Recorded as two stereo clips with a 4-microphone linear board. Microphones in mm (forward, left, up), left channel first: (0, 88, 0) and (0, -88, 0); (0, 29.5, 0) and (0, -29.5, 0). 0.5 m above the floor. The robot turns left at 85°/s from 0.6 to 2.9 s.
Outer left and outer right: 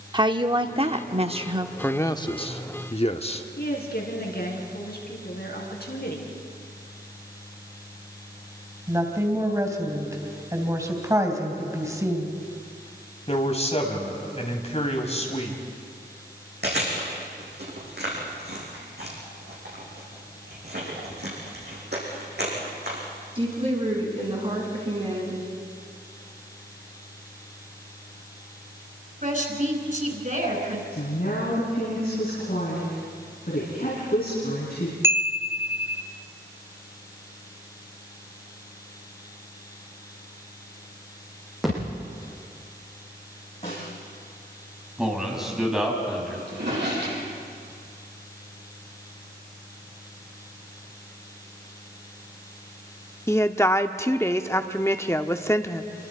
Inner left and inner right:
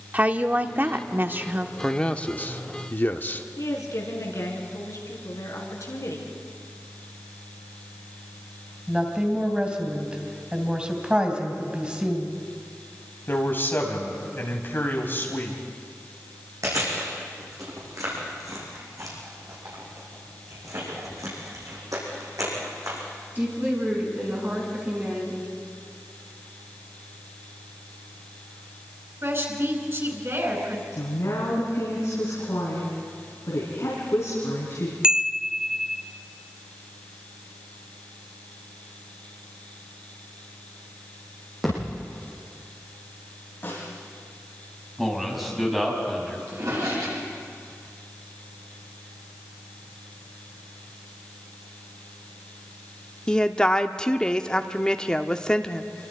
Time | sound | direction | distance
0.1 | a woman speaking | 50° right | 0.9 m
1.8 | a man speaking | 170° left | 0.8 m
3.6 | a woman speaking | 65° left (ahead or behind) | 5 m
8.9 | a woman speaking | 15° right (ahead or behind) | 2.5 m
13.3 | a man speaking | 35° left (ahead or behind) | 3.5 m
16.6 | chewing | 70° right (ahead or behind) | 7 m
23.4 | a woman speaking | 30° right (ahead or behind) | 5.5 m
29.2 | a woman speaking | 50° right (ahead or behind) | 5 m
30.9 | a woman speaking | 60° left (ahead or behind) | 5.5 m
35.0 | a chime | 15° right (ahead or behind) | 0.6 m
41.6 | a thud | centre (ahead or behind) | 9 m
43.6 | a snare drum | 40° left (ahead or behind) | 8.5 m
45.0 | a man speaking | 5° right (ahead or behind) | 3.5 m
46.5 | a drawer | 75° right (ahead or behind) | 9.5 m
53.3 | a woman speaking | 15° left (ahead or behind) | 0.8 m